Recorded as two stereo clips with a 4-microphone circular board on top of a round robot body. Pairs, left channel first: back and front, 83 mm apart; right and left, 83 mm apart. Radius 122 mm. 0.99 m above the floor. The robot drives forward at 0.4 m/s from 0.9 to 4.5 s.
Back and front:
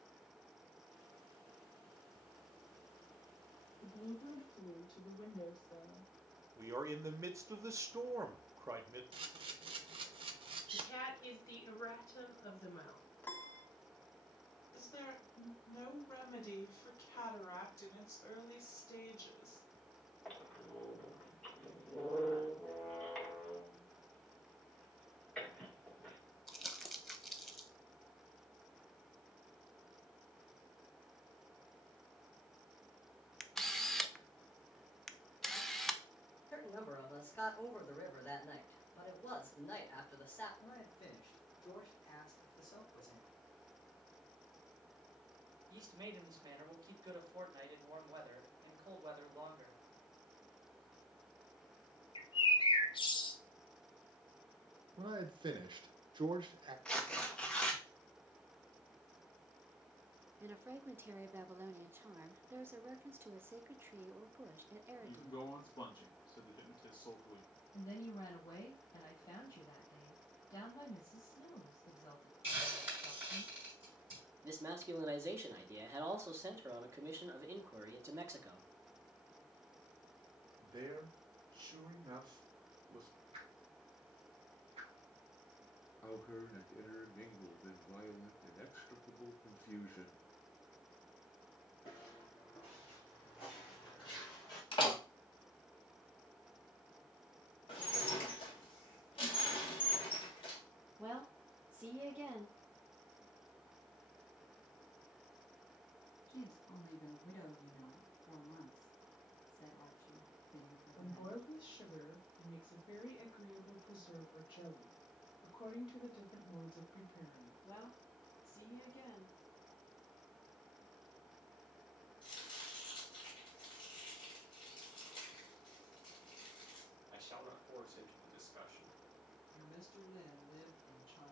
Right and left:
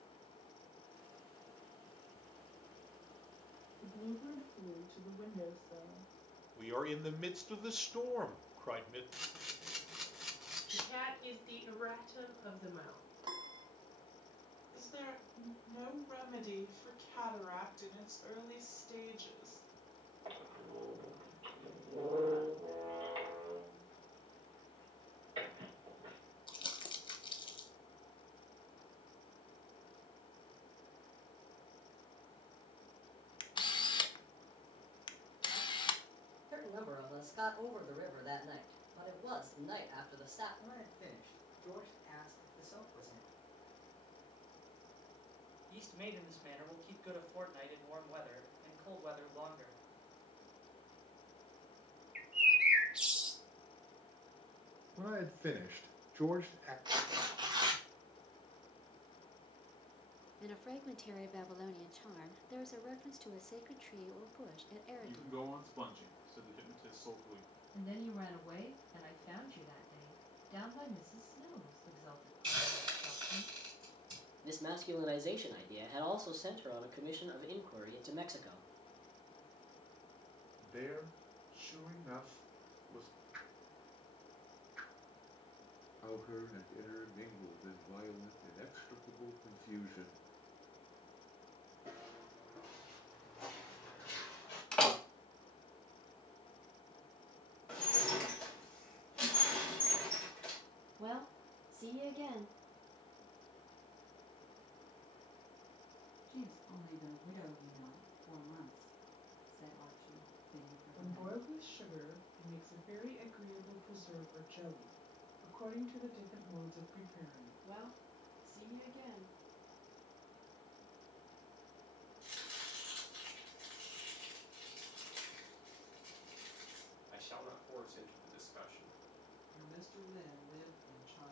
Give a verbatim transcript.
The bluebird flew to the windowsill. "We are in the midst of the storm," cried Mitten. "The cat is the erratum of the mouth." "Is there no remedy for cataract in its early stages?" A certain number of us got over the river that night, but it was the night after the sap. When I had finished, George asked if the soap was in. "Yeast made in this manner will keep good a fortnight in warm weather, in cold weather longer." When I had finished, George asked. In a fragmentary Babylonian charm, there is a reference to a sacred tree or bush at Eridu. "You can go on sponging," said the hypnotist sulkily. "And then you ran away, and I found you that day, down by Missus Snow's," exulted Instruction. This masculinization idea had also sent her on a commission of inquiry into Mexico. There, sure enough, was outer and intermingled in violent, inextricable confusion. "Well, see you again." "She's only been widowed, you know, four months," said Archie, feeling for When boiled with sugar, it makes a very agreeable preserve or jelly, according to the different modes of preparing it. "Well, see you again." I shall not force into the discussion. "Your Mister Lin lived in China."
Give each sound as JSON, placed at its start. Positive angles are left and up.
{"t": 3.8, "sound": "a woman speaking", "azimuth_deg": -150, "distance_m": 1.8}
{"t": 6.6, "sound": "a man speaking", "azimuth_deg": 10, "distance_m": 0.9}
{"t": 9.1, "sound": "a camera shutter", "azimuth_deg": 5, "distance_m": 0.6}
{"t": 10.7, "sound": "a woman speaking", "azimuth_deg": -140, "distance_m": 4.0}
{"t": 13.2, "sound": "a piano", "azimuth_deg": 115, "distance_m": 0.6}
{"t": 14.7, "sound": "a woman speaking", "azimuth_deg": -135, "distance_m": 3.0}
{"t": 20.2, "sound": "a squeak", "azimuth_deg": 95, "distance_m": 1.7}
{"t": 26.5, "sound": "crumpling", "azimuth_deg": -95, "distance_m": 0.8}
{"t": 33.4, "sound": "a camera shutter", "azimuth_deg": -95, "distance_m": 0.5}
{"t": 36.5, "sound": "a man speaking", "azimuth_deg": 115, "distance_m": 1.7}
{"t": 40.6, "sound": "a man speaking", "azimuth_deg": -155, "distance_m": 1.7}
{"t": 45.7, "sound": "a man speaking", "azimuth_deg": 40, "distance_m": 2.0}
{"t": 52.1, "sound": "a bird", "azimuth_deg": 165, "distance_m": 0.8}
{"t": 55.0, "sound": "a man speaking", "azimuth_deg": 25, "distance_m": 0.8}
{"t": 56.9, "sound": "tearing paper", "azimuth_deg": 105, "distance_m": 1.1}
{"t": 60.4, "sound": "a woman speaking", "azimuth_deg": -10, "distance_m": 0.8}
{"t": 65.0, "sound": "a man speaking", "azimuth_deg": 155, "distance_m": 1.3}
{"t": 67.7, "sound": "a woman speaking", "azimuth_deg": -135, "distance_m": 4.0}
{"t": 72.4, "sound": "a hiss", "azimuth_deg": 65, "distance_m": 3.0}
{"t": 74.4, "sound": "a man speaking", "azimuth_deg": 55, "distance_m": 1.3}
{"t": 80.6, "sound": "a man speaking", "azimuth_deg": 20, "distance_m": 2.0}
{"t": 83.3, "sound": "a whoosh", "azimuth_deg": 15, "distance_m": 1.7}
{"t": 86.0, "sound": "a man speaking", "azimuth_deg": -130, "distance_m": 0.9}
{"t": 91.8, "sound": "footsteps", "azimuth_deg": 145, "distance_m": 1.6}
{"t": 94.7, "sound": "a door slam", "azimuth_deg": -170, "distance_m": 1.2}
{"t": 97.7, "sound": "dishes clattering", "azimuth_deg": -170, "distance_m": 1.5}
{"t": 101.0, "sound": "a woman speaking", "azimuth_deg": 75, "distance_m": 1.0}
{"t": 106.3, "sound": "a woman speaking", "azimuth_deg": -125, "distance_m": 1.5}
{"t": 111.0, "sound": "a woman speaking", "azimuth_deg": 160, "distance_m": 2.0}
{"t": 117.6, "sound": "a woman speaking", "azimuth_deg": 120, "distance_m": 1.3}
{"t": 122.2, "sound": "chopping", "azimuth_deg": -165, "distance_m": 3.0}
{"t": 127.1, "sound": "a man speaking", "azimuth_deg": 40, "distance_m": 2.0}
{"t": 129.5, "sound": "a woman speaking", "azimuth_deg": -160, "distance_m": 3.5}